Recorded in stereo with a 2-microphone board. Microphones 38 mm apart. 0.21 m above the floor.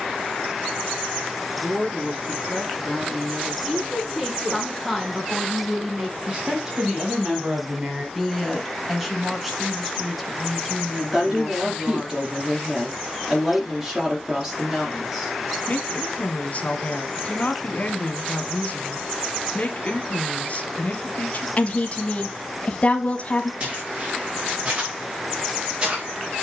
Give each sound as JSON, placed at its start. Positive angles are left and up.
{"t": 1.6, "sound": "a woman speaking", "side_deg": -45, "distance_m": 5.5}
{"t": 3.6, "sound": "a woman speaking", "side_deg": 0, "distance_m": 1.6}
{"t": 6.3, "sound": "a woman speaking", "side_deg": -25, "distance_m": 1.8}
{"t": 8.2, "sound": "a woman speaking", "side_deg": 0, "distance_m": 1.8}
{"t": 11.1, "sound": "a woman speaking", "side_deg": -15, "distance_m": 3.5}
{"t": 15.7, "sound": "a woman speaking", "side_deg": 40, "distance_m": 1.4}
{"t": 21.6, "sound": "a woman speaking", "side_deg": 35, "distance_m": 1.1}
{"t": 23.6, "sound": "footsteps", "side_deg": -35, "distance_m": 5.5}